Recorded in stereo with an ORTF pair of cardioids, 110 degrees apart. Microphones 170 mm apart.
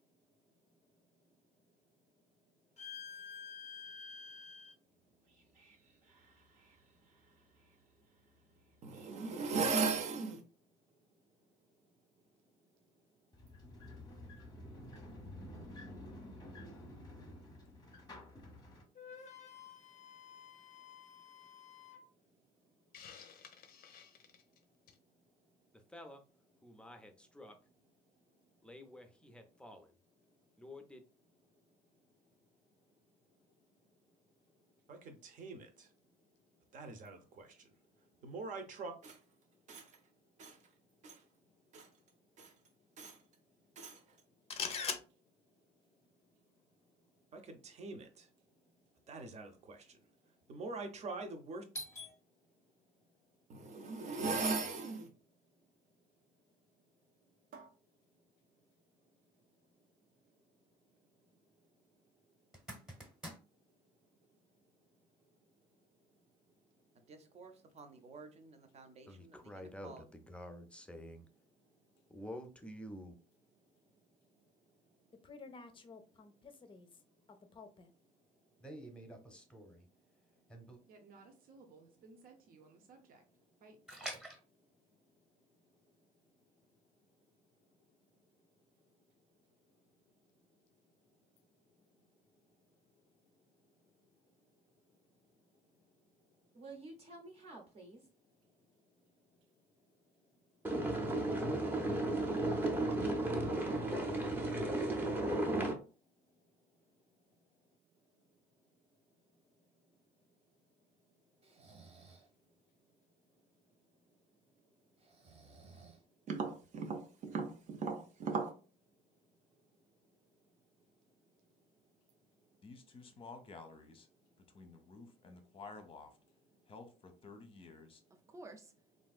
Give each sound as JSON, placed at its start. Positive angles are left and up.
{"t": 2.8, "sound": "a violin", "azimuth_deg": 40, "distance_m": 0.6}
{"t": 4.8, "sound": "whispering", "azimuth_deg": -55, "distance_m": 0.8}
{"t": 8.8, "sound": "a zipper", "azimuth_deg": -45, "distance_m": 0.5}
{"t": 13.3, "sound": "a sliding door", "azimuth_deg": 25, "distance_m": 0.8}
{"t": 18.9, "sound": "a flute", "azimuth_deg": 45, "distance_m": 0.5}
{"t": 22.9, "sound": "a hiss", "azimuth_deg": 60, "distance_m": 0.5}
{"t": 25.7, "sound": "a man speaking", "azimuth_deg": 5, "distance_m": 0.5}
{"t": 34.9, "sound": "a man speaking", "azimuth_deg": -50, "distance_m": 0.8}
{"t": 39.0, "sound": "a rattle", "azimuth_deg": -45, "distance_m": 0.7}
{"t": 44.5, "sound": "a camera shutter", "azimuth_deg": 40, "distance_m": 0.5}
{"t": 47.3, "sound": "a man speaking", "azimuth_deg": -40, "distance_m": 0.7}
{"t": 51.8, "sound": "a doorbell", "azimuth_deg": 15, "distance_m": 0.8}
{"t": 53.5, "sound": "a zipper", "azimuth_deg": -45, "distance_m": 0.6}
{"t": 57.5, "sound": "a cupboard door", "azimuth_deg": -55, "distance_m": 0.6}
{"t": 62.5, "sound": "a zipper", "azimuth_deg": -5, "distance_m": 0.9}
{"t": 67.0, "sound": "a man speaking", "azimuth_deg": -40, "distance_m": 0.6}
{"t": 69.1, "sound": "a man speaking", "azimuth_deg": 5, "distance_m": 0.5}
{"t": 75.1, "sound": "a woman speaking", "azimuth_deg": 30, "distance_m": 0.6}
{"t": 78.6, "sound": "a man speaking", "azimuth_deg": 5, "distance_m": 0.9}
{"t": 80.9, "sound": "a woman speaking", "azimuth_deg": -65, "distance_m": 0.8}
{"t": 83.9, "sound": "a splash", "azimuth_deg": -5, "distance_m": 1.0}
{"t": 96.5, "sound": "a woman speaking", "azimuth_deg": -40, "distance_m": 0.8}
{"t": 100.7, "sound": "boiling", "azimuth_deg": -10, "distance_m": 0.7}
{"t": 111.4, "sound": "snoring", "azimuth_deg": -35, "distance_m": 0.9}
{"t": 116.3, "sound": "tapping", "azimuth_deg": -50, "distance_m": 0.6}
{"t": 122.6, "sound": "a man speaking", "azimuth_deg": 30, "distance_m": 0.7}
{"t": 128.1, "sound": "a woman speaking", "azimuth_deg": -20, "distance_m": 0.6}